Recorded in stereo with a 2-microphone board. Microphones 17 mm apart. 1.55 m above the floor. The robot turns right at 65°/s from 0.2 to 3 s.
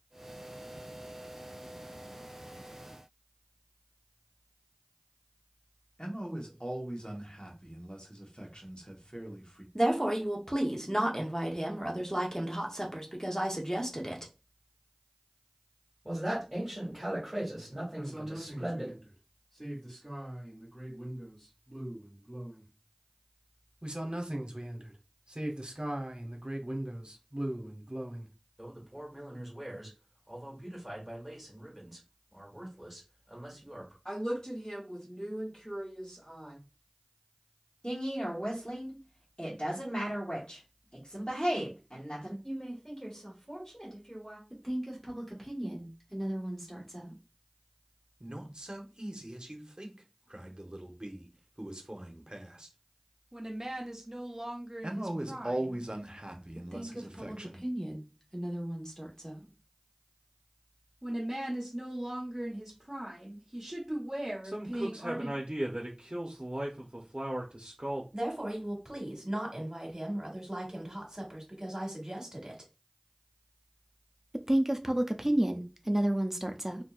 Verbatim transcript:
Emo is always unhappy unless his affections have fairly free. Therefore, you will please not invite him or others like him to hot suppers because I suggested it. Was that ancient Callicratus nothing but a splendid... Save the sky and the great windows, blue and glowing. We saw nothing as we entered, save the sky and the great windows, blue and glowing. Though the poor milliner's wares, although beautified by lace and ribbons, are worthless unless you are... I looked at him with new and curious eye. Singing or whistling, it doesn't matter which. Makes them behave and nothing. You may think yourself fortunate if your wife would think of public opinion. Another one starts out. Not so easy as you think, cried the little bee who was flying past. When a man is no longer in Emo his pride, is always unhappy unless think his of affection. Public opinion. Another one starts out. When a man is no longer in his prime, he should beware Some of cooks have an idea that it kills the life of the flower to scald. Therefore, you will please not invite him or others like him to hot suppers because I suggested it. But think of public opinion. Another one starts out.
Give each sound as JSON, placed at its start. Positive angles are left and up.
{"t": 6.0, "sound": "a man speaking", "side_deg": 60, "distance_m": 1.0}
{"t": 9.8, "sound": "a woman speaking", "side_deg": 30, "distance_m": 0.8}
{"t": 16.1, "sound": "a man speaking", "side_deg": -5, "distance_m": 2.0}
{"t": 18.0, "sound": "a man speaking", "side_deg": 30, "distance_m": 2.5}
{"t": 23.8, "sound": "a man speaking", "side_deg": -60, "distance_m": 0.8}
{"t": 28.6, "sound": "a man speaking", "side_deg": 5, "distance_m": 2.0}
{"t": 34.0, "sound": "a woman speaking", "side_deg": 40, "distance_m": 2.5}
{"t": 37.8, "sound": "a woman speaking", "side_deg": 60, "distance_m": 1.3}
{"t": 42.4, "sound": "a woman speaking", "side_deg": 30, "distance_m": 1.7}
{"t": 44.5, "sound": "a woman speaking", "side_deg": 15, "distance_m": 1.8}
{"t": 48.2, "sound": "a man speaking", "side_deg": -55, "distance_m": 0.8}
{"t": 53.3, "sound": "a woman speaking", "side_deg": -25, "distance_m": 0.8}
{"t": 54.8, "sound": "a man speaking", "side_deg": -60, "distance_m": 0.7}
{"t": 56.5, "sound": "a woman speaking", "side_deg": 35, "distance_m": 1.1}
{"t": 61.0, "sound": "a woman speaking", "side_deg": -20, "distance_m": 0.9}
{"t": 64.4, "sound": "a man speaking", "side_deg": -80, "distance_m": 0.6}
{"t": 68.1, "sound": "a woman speaking", "side_deg": -35, "distance_m": 1.3}
{"t": 74.3, "sound": "a woman speaking", "side_deg": -15, "distance_m": 0.5}